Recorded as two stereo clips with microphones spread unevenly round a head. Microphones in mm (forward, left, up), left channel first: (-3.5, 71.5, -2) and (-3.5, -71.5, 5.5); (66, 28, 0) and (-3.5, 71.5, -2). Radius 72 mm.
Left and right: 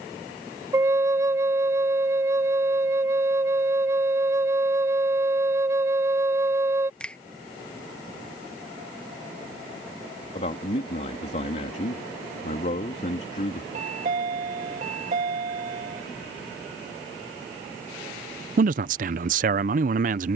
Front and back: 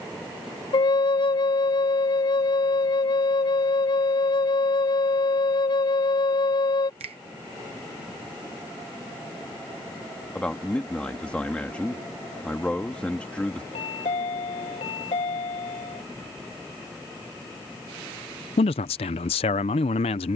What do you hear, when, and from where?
0.7 s a flute: 25° right
7.0 s a finger snap: 175° left
10.3 s a man speaking: 45° left
13.7 s a chime: 50° right
18.6 s a man speaking: 50° right